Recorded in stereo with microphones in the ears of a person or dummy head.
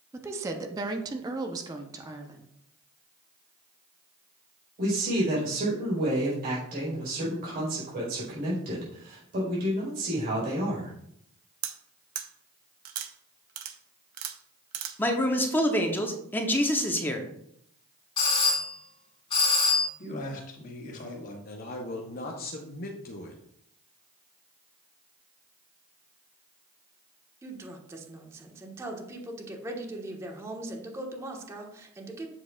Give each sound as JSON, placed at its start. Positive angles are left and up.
{"t": 0.1, "sound": "a woman speaking", "side_deg": -10, "distance_m": 0.7}
{"t": 4.8, "sound": "a man speaking", "side_deg": -50, "distance_m": 4.0}
{"t": 11.6, "sound": "cutlery clinking", "side_deg": -50, "distance_m": 0.7}
{"t": 15.0, "sound": "a man speaking", "side_deg": 15, "distance_m": 0.7}
{"t": 18.2, "sound": "a doorbell", "side_deg": 30, "distance_m": 1.6}
{"t": 20.0, "sound": "a man speaking", "side_deg": 45, "distance_m": 1.9}
{"t": 21.4, "sound": "a man speaking", "side_deg": 50, "distance_m": 0.8}
{"t": 27.4, "sound": "a woman speaking", "side_deg": -15, "distance_m": 1.2}